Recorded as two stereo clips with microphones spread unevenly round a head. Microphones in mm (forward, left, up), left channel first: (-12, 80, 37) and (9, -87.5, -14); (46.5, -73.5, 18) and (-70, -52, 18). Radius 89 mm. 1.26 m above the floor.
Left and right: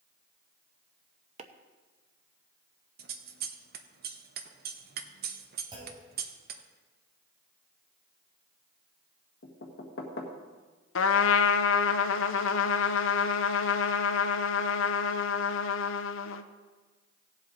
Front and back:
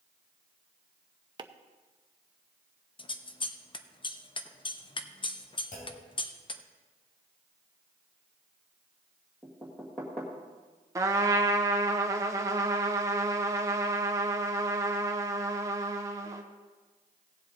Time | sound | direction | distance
1.4 | chopping | 140° right | 0.7 m
3.0 | scissors | 55° right | 0.9 m
5.7 | a clunk | 15° right | 3.5 m
9.4 | knocking | 75° left | 1.7 m
10.9 | a trumpet | 105° left | 0.7 m